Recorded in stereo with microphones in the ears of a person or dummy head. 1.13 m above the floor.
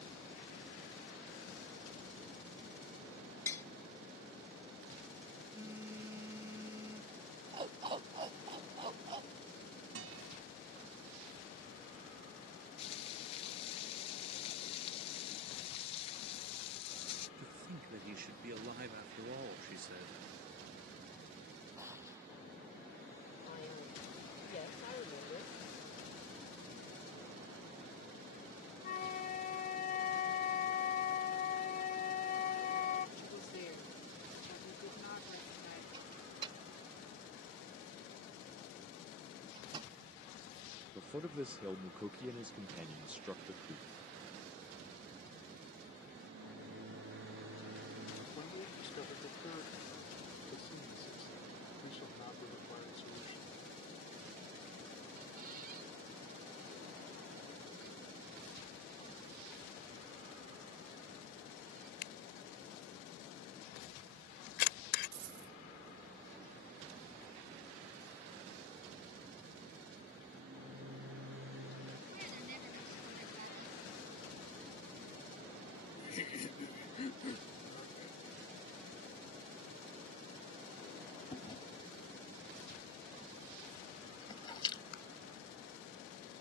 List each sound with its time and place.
3.5 s tapping: 20° left (ahead or behind)
5.5 s a phone buzzing: 25° right (ahead or behind)
7.5 s a dog barking: 25° right (ahead or behind)
9.9 s a guitar: 80° right
12.8 s frying: 40° left (ahead or behind)
17.4 s a man speaking: 45° right (ahead or behind)
21.8 s a gunshot: 20° right (ahead or behind)
23.5 s a man speaking: 50° left (ahead or behind)
28.8 s a flute: 55° left (ahead or behind)
33.2 s a woman speaking: 70° left (ahead or behind)
35.9 s a microwave: 25° right (ahead or behind)
41.0 s a man speaking: 10° right (ahead or behind)
46.1 s a microwave: 75° right (ahead or behind)
48.4 s a man speaking: 25° left (ahead or behind)
55.2 s a squeak: 55° right (ahead or behind)
62.0 s a camera shutter: 50° left (ahead or behind)
65.1 s a dropped coin: 65° right (ahead or behind)
70.3 s a microwave: 80° right
72.1 s a woman speaking: 50° right (ahead or behind)
76.0 s laughter: 40° left (ahead or behind)
81.3 s chewing: 30° left (ahead or behind)
84.9 s tapping: 50° left (ahead or behind)